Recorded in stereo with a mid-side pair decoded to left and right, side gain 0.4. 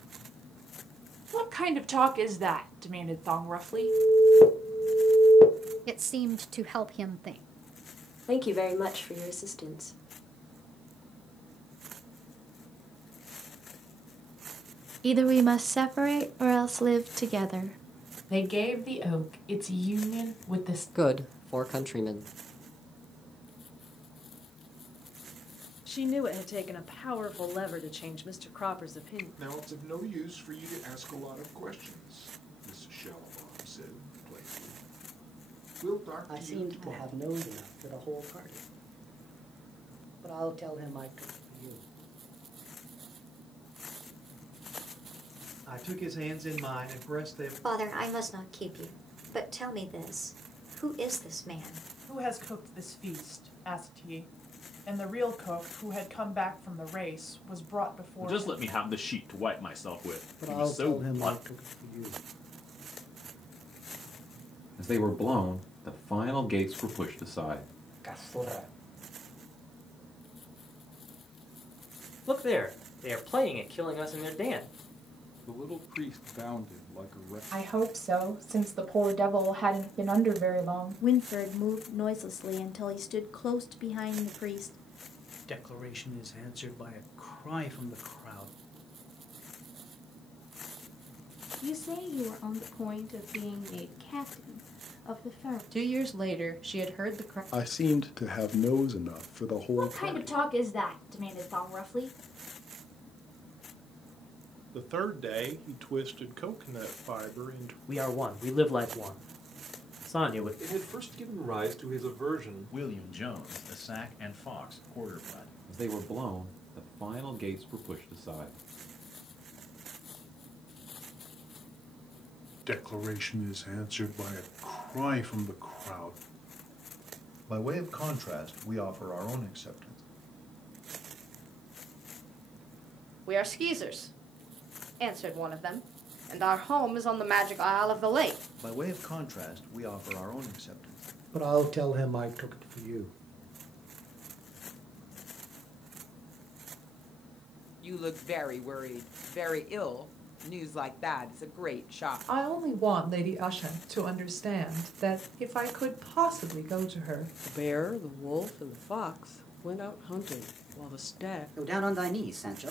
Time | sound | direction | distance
1.3 | a woman speaking | 55° right | 0.9 m
3.7 | an alarm | 60° left | 1.1 m
5.9 | a woman speaking | 60° right | 0.5 m
8.3 | a woman speaking | 30° left | 1.3 m
15.0 | a woman speaking | 25° right | 0.7 m
18.3 | a woman speaking | 30° left | 1.6 m
20.9 | a man speaking | 10° left | 0.5 m
25.9 | a woman speaking | 50° left | 0.7 m
29.4 | a man speaking | 50° right | 1.4 m
36.3 | a man speaking | 55° right | 0.9 m
40.2 | a man speaking | 35° right | 1.4 m
45.7 | a man speaking | 40° right | 1.6 m
47.6 | a woman speaking | 25° right | 1.5 m
52.1 | a woman speaking | 25° left | 1.6 m
58.2 | a man speaking | 40° left | 0.6 m
60.4 | a man speaking | 65° left | 0.7 m
64.8 | a man speaking | 15° left | 1.0 m
68.0 | a man speaking | 5° right | 1.3 m
72.3 | a man speaking | 25° left | 1.3 m
75.5 | a man speaking | 20° left | 1.2 m
77.5 | a woman speaking | 45° right | 1.3 m
81.0 | a woman speaking | 70° left | 0.6 m
85.5 | a man speaking | 45° left | 1.1 m
91.6 | a woman speaking | 45° left | 1.4 m
95.7 | a woman speaking | 25° right | 1.1 m
97.5 | a man speaking | 50° left | 0.6 m
99.8 | a woman speaking | 40° left | 1.2 m
104.7 | a man speaking | 65° right | 0.6 m
107.9 | a man speaking | 25° left | 0.7 m
110.6 | a man speaking | 25° right | 1.3 m
112.7 | a man speaking | 45° left | 1.2 m
115.7 | a man speaking | 35° right | 0.7 m
122.7 | a man speaking | 15° left | 1.3 m
127.5 | a man speaking | 10° right | 1.4 m
133.3 | a woman speaking | 65° right | 0.8 m
138.6 | a man speaking | 10° left | 1.0 m
141.3 | a man speaking | 55° right | 1.1 m
147.8 | a woman speaking | 50° left | 0.6 m
152.3 | a woman speaking | 65° right | 1.0 m
157.4 | a woman speaking | 40° left | 0.7 m
161.6 | a man speaking | 20° right | 1.3 m